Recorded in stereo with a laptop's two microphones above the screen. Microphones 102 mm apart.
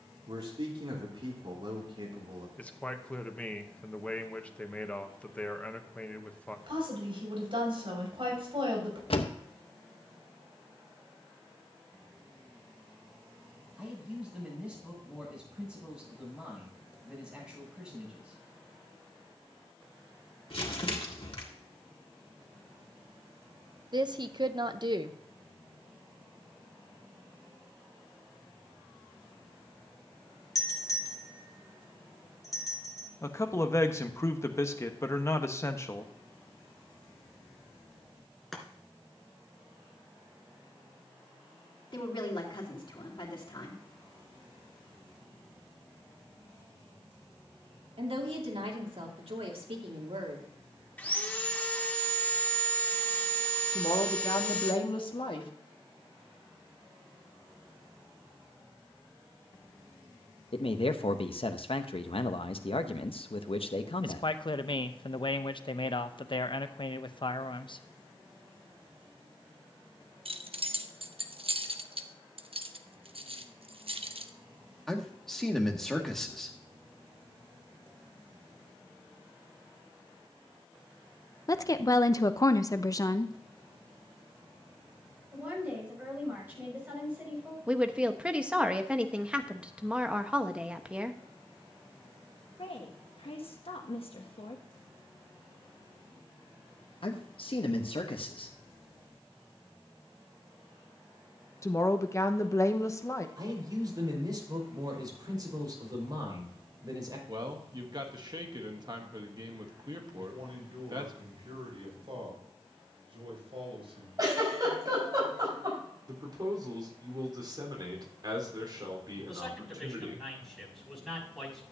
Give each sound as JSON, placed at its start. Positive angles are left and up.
{"t": 0.3, "sound": "a man speaking", "side_deg": -60, "distance_m": 2.5}
{"t": 2.6, "sound": "a man speaking", "side_deg": 15, "distance_m": 0.8}
{"t": 6.7, "sound": "a woman speaking", "side_deg": -55, "distance_m": 5.5}
{"t": 9.1, "sound": "a door slam", "side_deg": 65, "distance_m": 0.9}
{"t": 13.8, "sound": "a man speaking", "side_deg": -15, "distance_m": 6.5}
{"t": 20.5, "sound": "crumpling", "side_deg": 65, "distance_m": 1.8}
{"t": 23.9, "sound": "a woman speaking", "side_deg": -45, "distance_m": 0.7}
{"t": 30.6, "sound": "a doorbell", "side_deg": 35, "distance_m": 2.0}
{"t": 33.2, "sound": "a man speaking", "side_deg": 30, "distance_m": 1.2}
{"t": 38.5, "sound": "chopping", "side_deg": 5, "distance_m": 2.5}
{"t": 41.9, "sound": "a woman speaking", "side_deg": 50, "distance_m": 2.5}
{"t": 48.0, "sound": "a woman speaking", "side_deg": -75, "distance_m": 2.5}
{"t": 51.0, "sound": "sawing", "side_deg": 15, "distance_m": 0.9}
{"t": 53.7, "sound": "a woman speaking", "side_deg": 55, "distance_m": 1.5}
{"t": 60.5, "sound": "a man speaking", "side_deg": 65, "distance_m": 0.8}
{"t": 64.0, "sound": "a man speaking", "side_deg": 50, "distance_m": 0.6}
{"t": 70.2, "sound": "keys jangling", "side_deg": -65, "distance_m": 0.8}
{"t": 74.9, "sound": "a man speaking", "side_deg": 5, "distance_m": 1.9}
{"t": 81.5, "sound": "a woman speaking", "side_deg": 35, "distance_m": 0.7}
{"t": 85.3, "sound": "a woman speaking", "side_deg": -15, "distance_m": 5.5}
{"t": 87.7, "sound": "a woman speaking", "side_deg": -10, "distance_m": 1.1}
{"t": 92.6, "sound": "a woman speaking", "side_deg": 65, "distance_m": 1.2}
{"t": 97.0, "sound": "a man speaking", "side_deg": 60, "distance_m": 1.0}
{"t": 101.6, "sound": "a woman speaking", "side_deg": 30, "distance_m": 0.9}
{"t": 103.4, "sound": "a man speaking", "side_deg": -40, "distance_m": 4.5}
{"t": 107.3, "sound": "a man speaking", "side_deg": -45, "distance_m": 1.3}
{"t": 110.1, "sound": "a man speaking", "side_deg": -65, "distance_m": 5.5}
{"t": 114.2, "sound": "a giggle", "side_deg": -40, "distance_m": 5.0}
{"t": 116.1, "sound": "a man speaking", "side_deg": -45, "distance_m": 3.5}
{"t": 119.3, "sound": "a man speaking", "side_deg": 0, "distance_m": 6.5}